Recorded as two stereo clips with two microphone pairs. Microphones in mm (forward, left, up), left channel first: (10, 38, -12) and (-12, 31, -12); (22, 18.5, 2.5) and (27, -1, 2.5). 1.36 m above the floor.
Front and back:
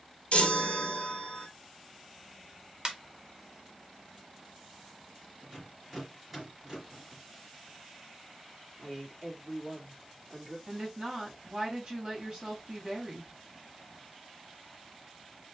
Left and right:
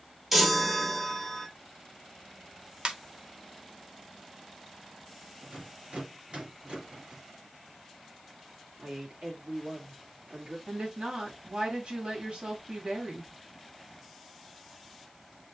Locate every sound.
0.3 s a chime: 5° left, 1.4 m
2.9 s a ringtone: 105° right, 1.3 m
5.4 s a rattle: 80° right, 3 m
8.8 s a woman speaking: 70° right, 2.5 m
10.7 s a woman speaking: 100° right, 3 m